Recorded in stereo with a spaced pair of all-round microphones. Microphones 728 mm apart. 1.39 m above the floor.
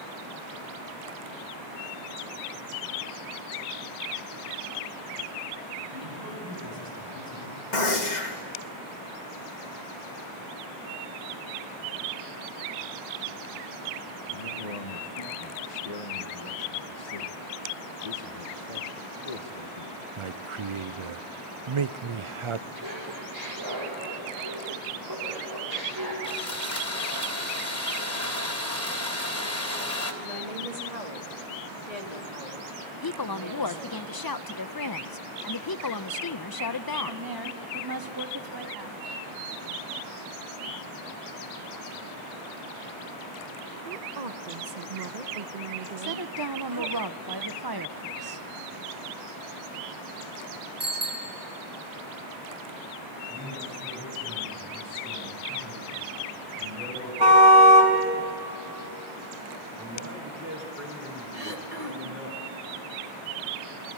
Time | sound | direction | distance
5.9 | a man speaking | 30° right (ahead or behind) | 10 m
7.7 | a gunshot | 75° left (ahead or behind) | 2 m
14.3 | a man speaking | 60° left (ahead or behind) | 1.6 m
20.2 | a man speaking | 45° right (ahead or behind) | 0.6 m
22.7 | laughter | 30° right (ahead or behind) | 4.5 m
26.2 | sawing | 75° left (ahead or behind) | 3.5 m
30.2 | a woman speaking | 55° right (ahead or behind) | 3.5 m
33.0 | a woman speaking | 30° left (ahead or behind) | 0.7 m
37.1 | a woman speaking | 30° right (ahead or behind) | 2.5 m
43.9 | a woman speaking | 70° right (ahead or behind) | 1.1 m
46.0 | a woman speaking | 30° right (ahead or behind) | 1.0 m
50.8 | a bicycle bell | 75° right (ahead or behind) | 5.5 m
53.3 | a man speaking | 20° right (ahead or behind) | 10 m
57.2 | a car horn | 35° right (ahead or behind) | 6 m
59.8 | a man speaking | 20° right (ahead or behind) | 4 m
61.3 | throat clearing | 60° right (ahead or behind) | 2 m